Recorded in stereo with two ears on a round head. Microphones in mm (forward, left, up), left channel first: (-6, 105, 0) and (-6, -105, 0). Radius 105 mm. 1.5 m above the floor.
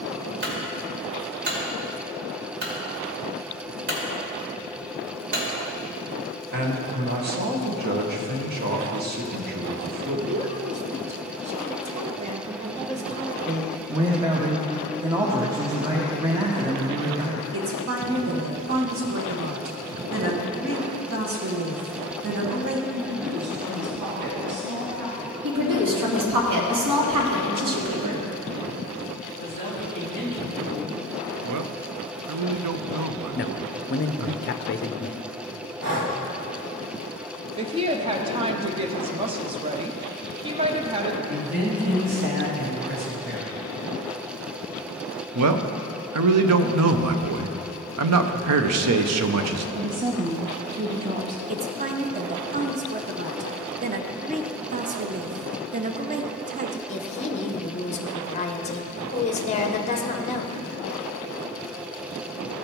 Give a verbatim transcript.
And when I saw the judge finish off his signature with the foot, it went about an altar since I ran after them and they were done. It's finally that the point is way out, and a big vast relief, and a great he produced from his pocket a small packet of tissue paper. Well, I really don't know. No, women are captivating me. If he had had time to get his muscles ready, he might have had it. And then came sad and impressive prayer. Well, I really don't know, my boy. I'm not prepared to say so much as... And suddenly, he thought, it's finally that the pounds worth of light, then a great vast relief, then a great tight... If he knew the rules of propriety, who is there that does not know?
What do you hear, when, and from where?
0.4 s a clunk: 45° right (ahead or behind), 2.5 m
6.5 s a man speaking: 40° right (ahead or behind), 1.4 m
10.3 s a woman speaking: 30° right (ahead or behind), 1.0 m
13.5 s a man speaking: 15° right (ahead or behind), 0.9 m
17.5 s a woman speaking: 55° right (ahead or behind), 1.8 m
22.9 s a woman speaking: 85° right, 3 m
25.4 s a woman speaking: 75° right (ahead or behind), 2.5 m
29.4 s a woman speaking: 85° right, 3 m
31.4 s a man speaking: 85° right, 0.6 m
33.4 s a man speaking: 45° left (ahead or behind), 0.5 m
35.8 s breathing: 70° right (ahead or behind), 1.9 m
37.6 s a woman speaking: 25° right (ahead or behind), 0.8 m
41.3 s a man speaking: 40° right (ahead or behind), 1.9 m
45.4 s a man speaking: 65° right (ahead or behind), 0.7 m
49.8 s a woman speaking: 25° right (ahead or behind), 0.7 m
51.5 s a woman speaking: 30° right (ahead or behind), 0.7 m
56.9 s a woman speaking: 30° left (ahead or behind), 0.8 m